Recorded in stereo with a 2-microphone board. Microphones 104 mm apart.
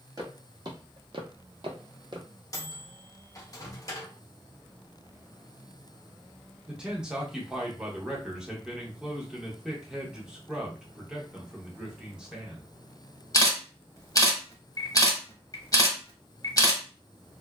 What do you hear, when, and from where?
0.2 s footsteps: 35° right (ahead or behind), 1.2 m; by 2.3 s 40° right (ahead or behind), 0.8 m
2.5 s a microwave: 30° left (ahead or behind), 0.7 m
6.7 s a man speaking: 5° right (ahead or behind), 0.8 m
13.3 s a camera shutter: 35° left (ahead or behind), 0.9 m